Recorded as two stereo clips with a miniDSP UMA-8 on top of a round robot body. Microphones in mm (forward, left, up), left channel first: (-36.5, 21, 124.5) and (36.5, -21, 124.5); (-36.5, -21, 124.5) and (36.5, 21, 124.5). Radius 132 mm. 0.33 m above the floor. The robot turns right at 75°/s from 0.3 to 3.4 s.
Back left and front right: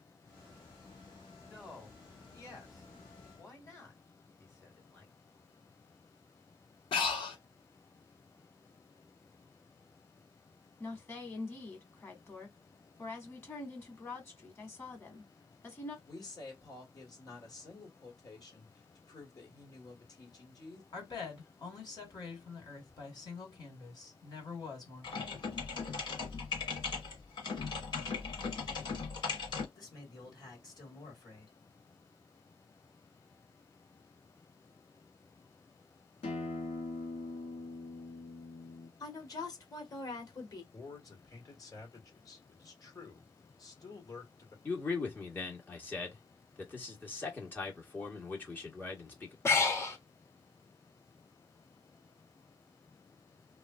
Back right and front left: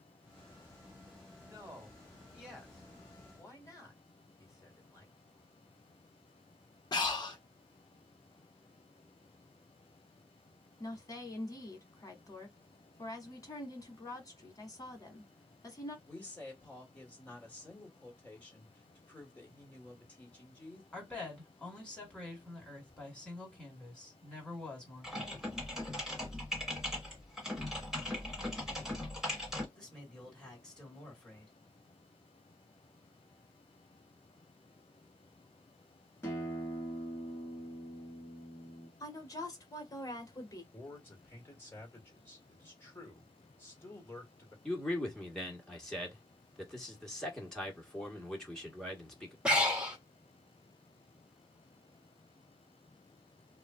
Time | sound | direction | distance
1.4 | a man speaking | 35° left | 1.9 m
6.9 | breathing | 170° left | 1.0 m
10.8 | a woman speaking | 165° right | 1.6 m
16.1 | a woman speaking | 145° left | 2 m
20.9 | a woman speaking | 135° left | 2 m
25.0 | typing on a keyboard | 115° left | 1.3 m
29.8 | a man speaking | 135° left | 2 m
36.2 | a guitar | 150° left | 1.2 m
39.0 | a woman speaking | 175° left | 1.4 m
40.7 | a man speaking | 155° left | 1.8 m
44.6 | a man speaking | 140° left | 1.3 m
49.5 | breathing | 105° left | 1.2 m